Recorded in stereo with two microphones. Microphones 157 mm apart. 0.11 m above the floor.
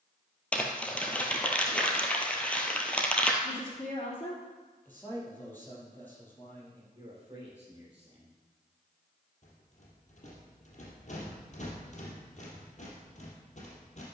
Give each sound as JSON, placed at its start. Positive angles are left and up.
{"t": 0.5, "sound": "crumpling", "side_deg": 10, "distance_m": 1.3}
{"t": 3.4, "sound": "a woman speaking", "side_deg": 40, "distance_m": 3.5}
{"t": 4.8, "sound": "a man speaking", "side_deg": 10, "distance_m": 4.0}
{"t": 7.0, "sound": "a man speaking", "side_deg": -30, "distance_m": 3.5}
{"t": 9.4, "sound": "a rattle", "side_deg": 50, "distance_m": 3.5}